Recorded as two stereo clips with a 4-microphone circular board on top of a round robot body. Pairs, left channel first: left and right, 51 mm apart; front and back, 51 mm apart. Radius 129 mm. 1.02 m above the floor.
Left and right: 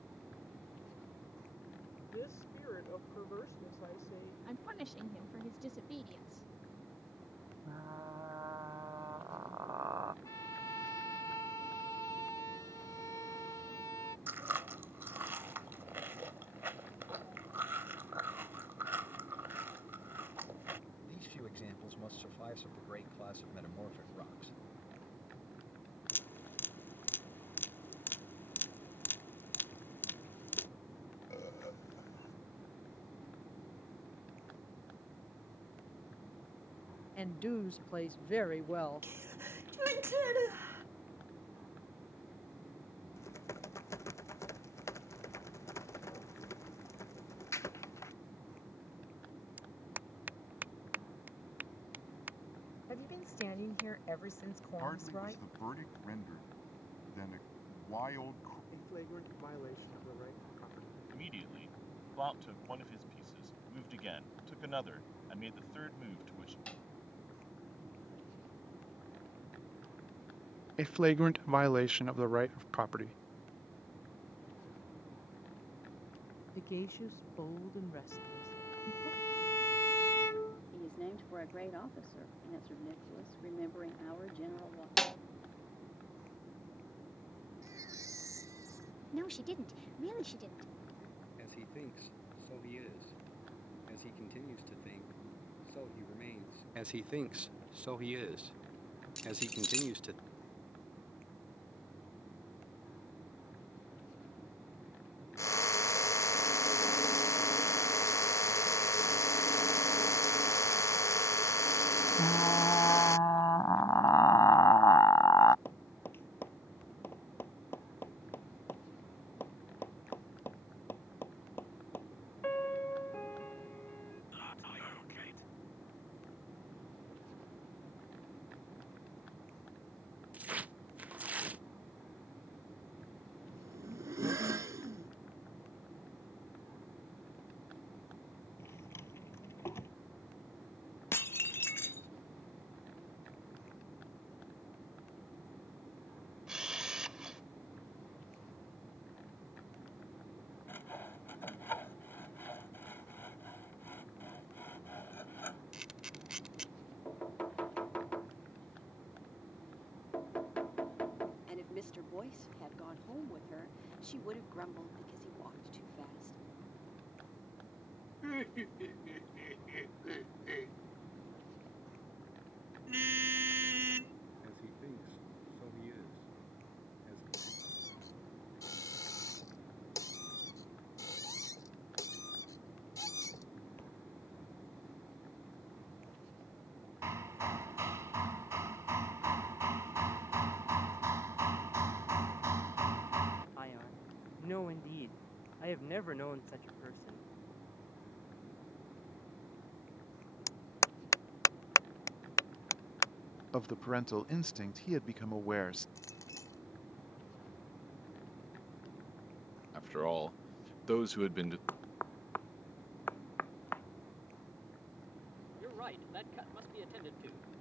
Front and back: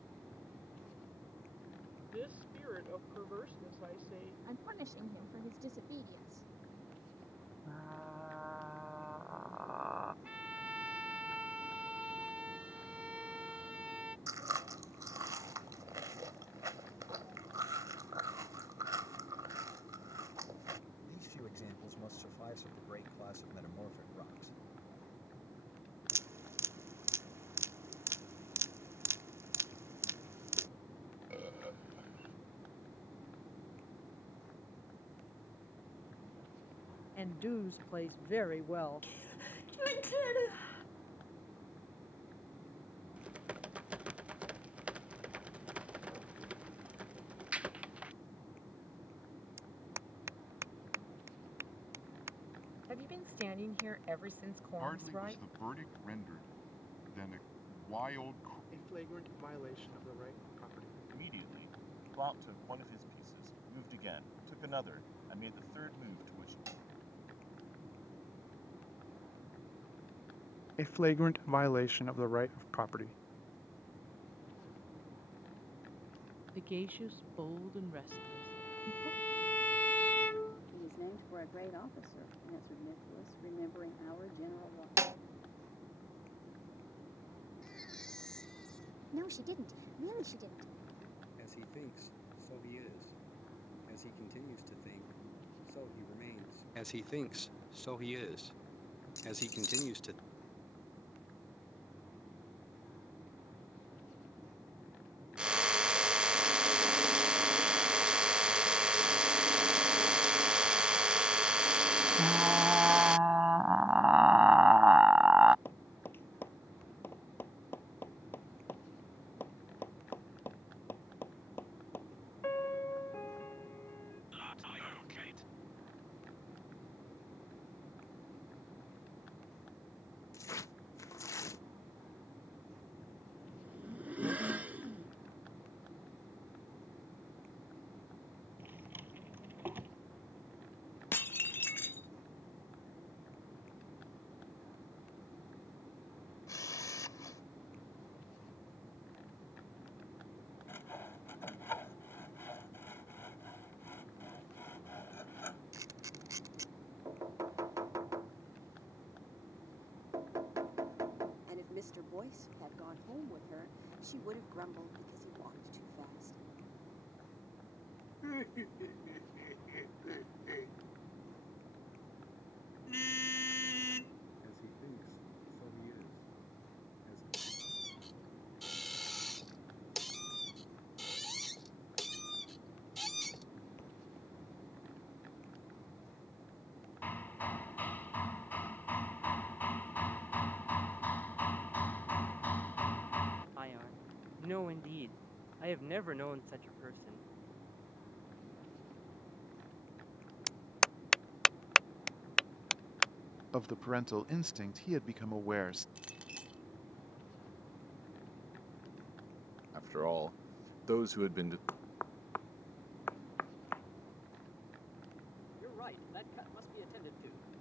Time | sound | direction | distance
2.1 | a woman speaking | 115° left | ?
4.5 | a woman speaking | 175° right | ?
7.7 | frying | 100° right | ?
10.2 | a violin | 120° left | ?
14.3 | chewing | 150° right | ?
21.1 | a man speaking | 30° left | ?
26.1 | dripping | 145° left | ?
31.3 | a bird | 120° left | ?
37.2 | a woman speaking | 35° left | ?
39.0 | a sneeze | 55° right | ?
43.2 | typing on a keyboard | 115° left | ?
49.6 | a clap | 145° right | ?
52.9 | a woman speaking | 125° left | ?
54.8 | a man speaking | 65° left | ?
58.7 | a man speaking | 80° left | ?
61.1 | a man speaking | 170° right | ?
66.7 | a snare drum | 160° left | ?
70.8 | a man speaking | 20° right | ?
76.5 | a woman speaking | 120° left | ?
78.1 | a violin | 60° left | ?
80.7 | a woman speaking | 25° left | ?
85.0 | a snare drum | 170° left | ?
87.6 | a baby crying | 80° right | ?
89.1 | a woman speaking | 175° left | ?
91.4 | a man speaking | 30° left | ?
96.8 | a man speaking | 80° right | ?
99.2 | keys jangling | 10° left | ?
105.4 | a drill | 105° left | ?
112.2 | frying | 110° left | ?
115.7 | tapping | 45° left | ?
122.4 | a piano | 40° left | ?
124.3 | whispering | 110° left | ?
130.3 | tearing paper | 30° right | ?
133.5 | a zipper | 115° right | ?
138.6 | a drawer | 130° left | ?
141.1 | dishes clattering | 45° left | ?
146.5 | a camera shutter | 15° right | ?
150.7 | sawing | 45° left | ?
155.7 | a camera shutter | 170° right | ?
157.1 | knocking | 155° left | ?
161.5 | a woman speaking | 165° left | ?
168.2 | laughter | 15° left | ?
172.9 | a car horn | 45° right | ?
174.4 | a man speaking | 30° right | ?
177.3 | a squeak | 85° left | ?
183.8 | a thud | 40° left | ?
187.0 | hammering | 60° right | ?
193.6 | a man speaking | 130° left | ?
200.5 | a clap | 80° left | ?
203.5 | a man speaking | 130° left | ?
205.9 | a clink | 110° left | ?
209.7 | a man speaking | straight behind | ?
211.7 | knocking | 45° left | ?
215.6 | a man speaking | 35° right | ?